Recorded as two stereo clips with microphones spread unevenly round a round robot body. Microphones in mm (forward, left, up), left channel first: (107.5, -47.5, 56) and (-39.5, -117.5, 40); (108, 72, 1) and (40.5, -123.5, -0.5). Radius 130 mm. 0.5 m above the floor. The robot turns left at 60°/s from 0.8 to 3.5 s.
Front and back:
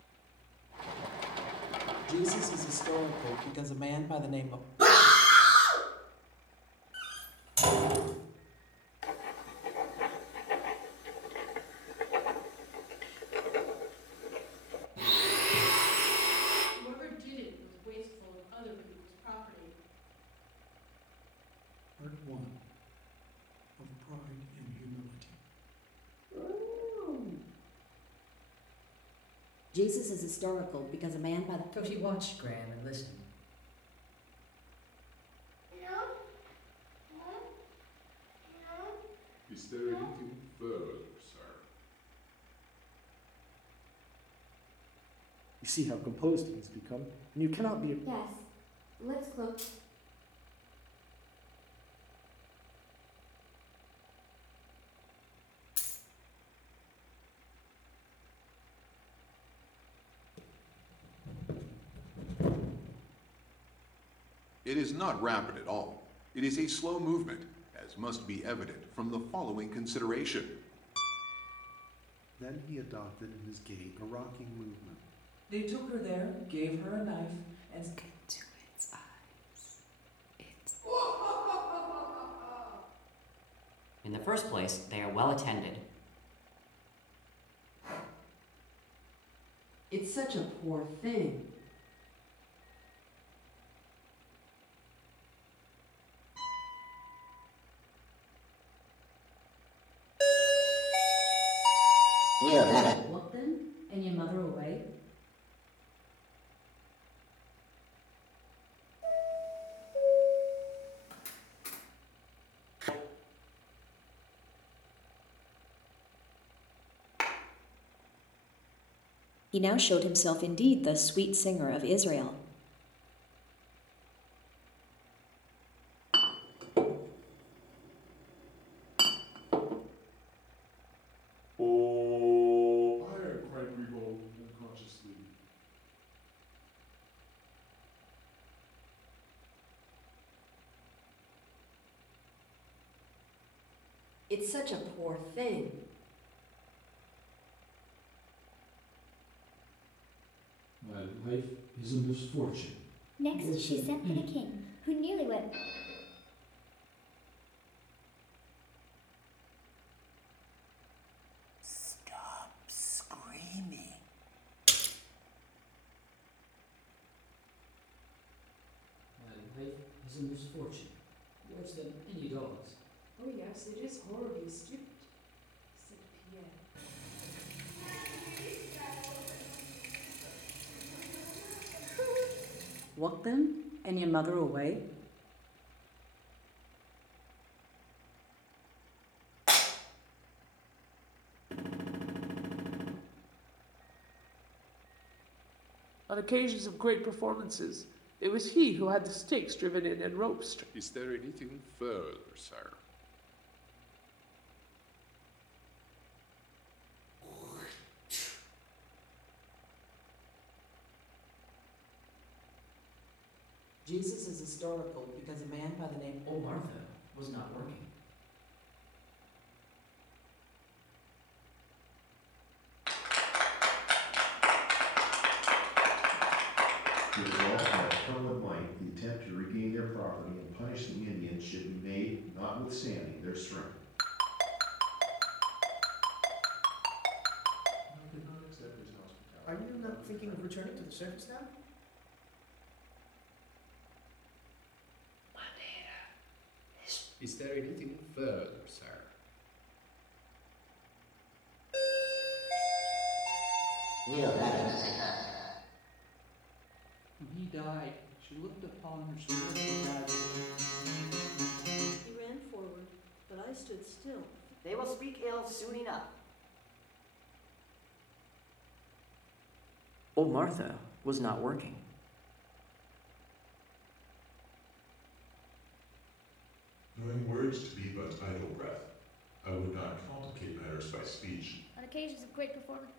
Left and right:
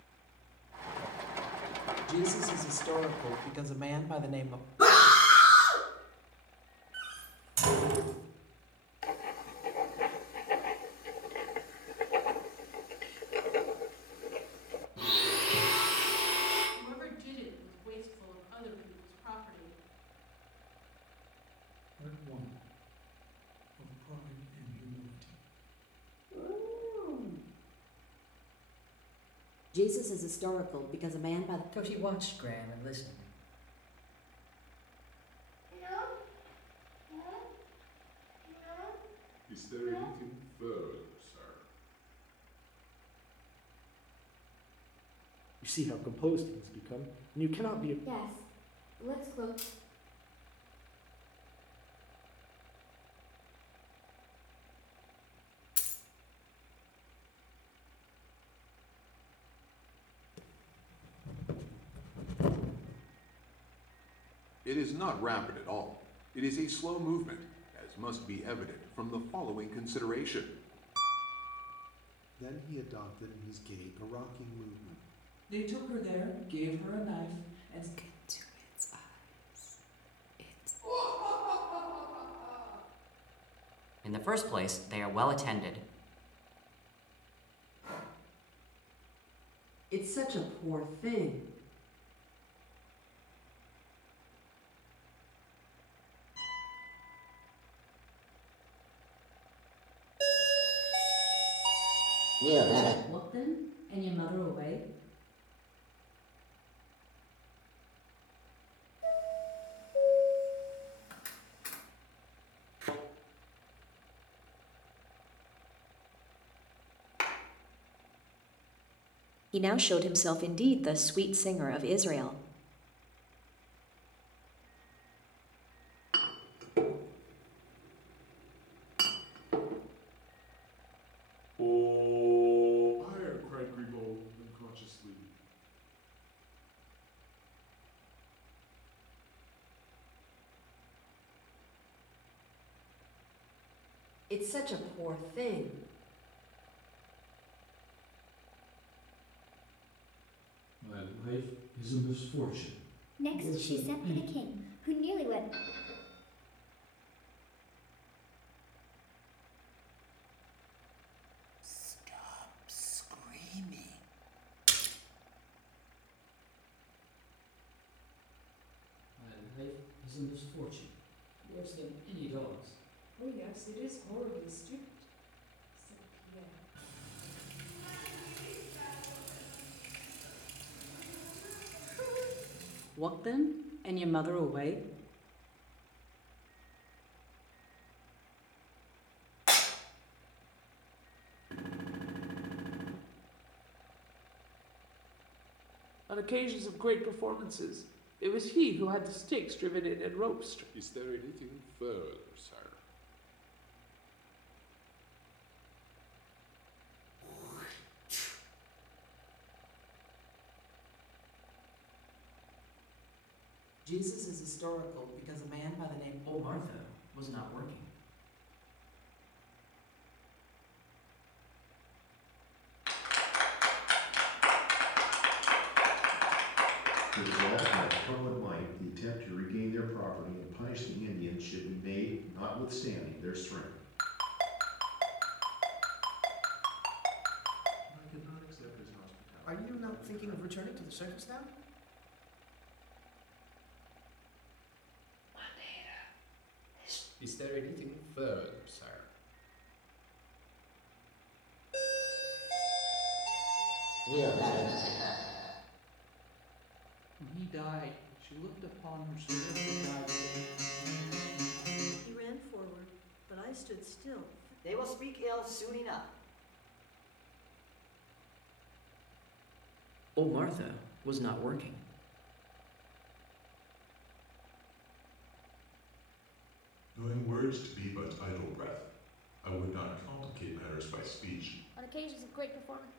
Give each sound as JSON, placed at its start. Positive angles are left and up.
{"t": 2.1, "sound": "a woman speaking", "azimuth_deg": 60, "distance_m": 1.4}
{"t": 4.8, "sound": "a scream", "azimuth_deg": 150, "distance_m": 6.0}
{"t": 6.9, "sound": "a door slam", "azimuth_deg": -105, "distance_m": 2.0}
{"t": 9.0, "sound": "writing", "azimuth_deg": 25, "distance_m": 0.5}
{"t": 15.0, "sound": "a blender", "azimuth_deg": 145, "distance_m": 2.5}
{"t": 16.8, "sound": "a woman speaking", "azimuth_deg": 65, "distance_m": 3.5}
{"t": 22.0, "sound": "a man speaking", "azimuth_deg": -165, "distance_m": 1.9}
{"t": 26.3, "sound": "a cat meowing", "azimuth_deg": 145, "distance_m": 5.5}
{"t": 29.7, "sound": "a woman speaking", "azimuth_deg": 30, "distance_m": 1.0}
{"t": 31.7, "sound": "a man speaking", "azimuth_deg": 40, "distance_m": 2.0}
{"t": 35.7, "sound": "a child speaking", "azimuth_deg": 155, "distance_m": 3.0}
{"t": 39.5, "sound": "a man speaking", "azimuth_deg": 115, "distance_m": 5.5}
{"t": 45.6, "sound": "a man speaking", "azimuth_deg": 150, "distance_m": 0.9}
{"t": 48.0, "sound": "a woman speaking", "azimuth_deg": 145, "distance_m": 1.5}
{"t": 49.6, "sound": "a camera shutter", "azimuth_deg": 90, "distance_m": 2.5}
{"t": 55.8, "sound": "a dropped coin", "azimuth_deg": 65, "distance_m": 1.3}
{"t": 60.4, "sound": "breathing", "azimuth_deg": 65, "distance_m": 0.8}
{"t": 64.7, "sound": "a man speaking", "azimuth_deg": 135, "distance_m": 0.9}
{"t": 71.0, "sound": "a piano", "azimuth_deg": -35, "distance_m": 0.7}
{"t": 72.4, "sound": "a man speaking", "azimuth_deg": 105, "distance_m": 1.0}
{"t": 75.5, "sound": "a woman speaking", "azimuth_deg": 140, "distance_m": 4.0}
{"t": 78.0, "sound": "whispering", "azimuth_deg": 115, "distance_m": 0.8}
{"t": 80.8, "sound": "laughter", "azimuth_deg": 160, "distance_m": 4.5}
{"t": 84.0, "sound": "a man speaking", "azimuth_deg": -20, "distance_m": 1.4}
{"t": 87.8, "sound": "breathing", "azimuth_deg": 135, "distance_m": 6.5}
{"t": 89.9, "sound": "a woman speaking", "azimuth_deg": 115, "distance_m": 4.5}
{"t": 96.4, "sound": "a piano", "azimuth_deg": 120, "distance_m": 6.5}
{"t": 100.2, "sound": "a doorbell", "azimuth_deg": -70, "distance_m": 1.3}
{"t": 103.0, "sound": "a woman speaking", "azimuth_deg": 125, "distance_m": 3.0}
{"t": 109.0, "sound": "a chime", "azimuth_deg": 75, "distance_m": 2.0}
{"t": 112.8, "sound": "a thud", "azimuth_deg": -150, "distance_m": 1.1}
{"t": 117.2, "sound": "a clap", "azimuth_deg": 120, "distance_m": 1.7}
{"t": 119.5, "sound": "a woman speaking", "azimuth_deg": -25, "distance_m": 1.0}
{"t": 126.1, "sound": "a clink", "azimuth_deg": -120, "distance_m": 0.8}
{"t": 131.6, "sound": "singing", "azimuth_deg": 115, "distance_m": 6.0}
{"t": 133.0, "sound": "a man speaking", "azimuth_deg": 100, "distance_m": 5.0}
{"t": 144.3, "sound": "a woman speaking", "azimuth_deg": 160, "distance_m": 2.0}
{"t": 150.8, "sound": "a man speaking", "azimuth_deg": 105, "distance_m": 4.0}
{"t": 153.2, "sound": "a woman speaking", "azimuth_deg": 60, "distance_m": 1.5}
{"t": 155.5, "sound": "a bell", "azimuth_deg": 80, "distance_m": 3.0}
{"t": 161.6, "sound": "whispering", "azimuth_deg": -90, "distance_m": 0.9}
{"t": 164.7, "sound": "a splash", "azimuth_deg": -100, "distance_m": 1.6}
{"t": 169.2, "sound": "a man speaking", "azimuth_deg": 110, "distance_m": 7.0}
{"t": 173.2, "sound": "a woman speaking", "azimuth_deg": 130, "distance_m": 7.0}
{"t": 176.8, "sound": "a running tap", "azimuth_deg": -150, "distance_m": 1.8}
{"t": 183.0, "sound": "a woman speaking", "azimuth_deg": 165, "distance_m": 0.9}
{"t": 189.5, "sound": "breaking glass", "azimuth_deg": 115, "distance_m": 7.0}
{"t": 191.5, "sound": "a gunshot", "azimuth_deg": -120, "distance_m": 1.8}
{"t": 196.1, "sound": "a woman speaking", "azimuth_deg": -155, "distance_m": 0.7}
{"t": 200.7, "sound": "a man speaking", "azimuth_deg": -80, "distance_m": 0.8}
{"t": 207.2, "sound": "throat clearing", "azimuth_deg": 115, "distance_m": 4.5}
{"t": 213.9, "sound": "a woman speaking", "azimuth_deg": 100, "distance_m": 2.5}
{"t": 216.2, "sound": "a man speaking", "azimuth_deg": 65, "distance_m": 3.5}
{"t": 222.9, "sound": "a clap", "azimuth_deg": 115, "distance_m": 3.0}
{"t": 227.2, "sound": "a man speaking", "azimuth_deg": 80, "distance_m": 3.5}
{"t": 234.0, "sound": "a ringtone", "azimuth_deg": -170, "distance_m": 1.0}
{"t": 237.9, "sound": "a man speaking", "azimuth_deg": 100, "distance_m": 4.5}
{"t": 239.5, "sound": "a man speaking", "azimuth_deg": 65, "distance_m": 2.0}
{"t": 245.3, "sound": "whispering", "azimuth_deg": 155, "distance_m": 3.0}
{"t": 247.2, "sound": "a man speaking", "azimuth_deg": 15, "distance_m": 2.5}
{"t": 251.7, "sound": "a doorbell", "azimuth_deg": 110, "distance_m": 1.8}
{"t": 257.2, "sound": "a woman speaking", "azimuth_deg": 80, "distance_m": 1.2}
{"t": 259.3, "sound": "a guitar", "azimuth_deg": 145, "distance_m": 1.7}
{"t": 262.0, "sound": "a woman speaking", "azimuth_deg": 85, "distance_m": 1.3}
{"t": 264.6, "sound": "a man speaking", "azimuth_deg": 110, "distance_m": 1.5}
{"t": 270.2, "sound": "a man speaking", "azimuth_deg": -85, "distance_m": 1.1}
{"t": 276.9, "sound": "a man speaking", "azimuth_deg": 60, "distance_m": 3.5}
{"t": 281.8, "sound": "a woman speaking", "azimuth_deg": 10, "distance_m": 1.2}